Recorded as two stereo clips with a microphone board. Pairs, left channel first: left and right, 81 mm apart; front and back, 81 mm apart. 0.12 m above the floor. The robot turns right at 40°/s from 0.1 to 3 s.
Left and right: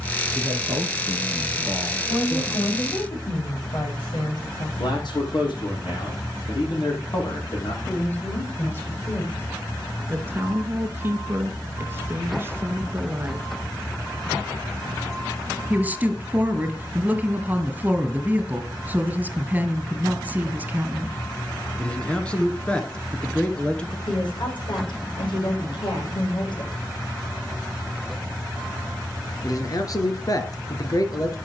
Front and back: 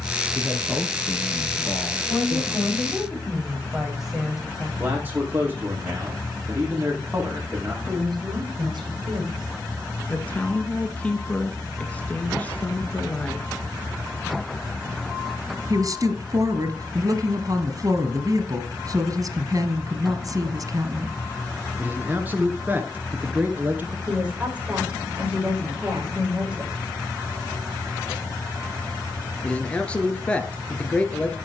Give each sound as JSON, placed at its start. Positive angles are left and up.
{"t": 0.3, "sound": "a man speaking", "azimuth_deg": -100, "distance_m": 4.0}
{"t": 2.0, "sound": "a woman speaking", "azimuth_deg": 55, "distance_m": 6.0}
{"t": 4.8, "sound": "a man speaking", "azimuth_deg": 115, "distance_m": 7.0}
{"t": 7.9, "sound": "a woman speaking", "azimuth_deg": 155, "distance_m": 5.5}
{"t": 10.1, "sound": "a woman speaking", "azimuth_deg": -55, "distance_m": 1.6}
{"t": 15.7, "sound": "a woman speaking", "azimuth_deg": -155, "distance_m": 2.0}
{"t": 21.8, "sound": "a man speaking", "azimuth_deg": 145, "distance_m": 1.2}
{"t": 24.1, "sound": "a woman speaking", "azimuth_deg": 105, "distance_m": 6.5}
{"t": 29.4, "sound": "a man speaking", "azimuth_deg": 70, "distance_m": 2.5}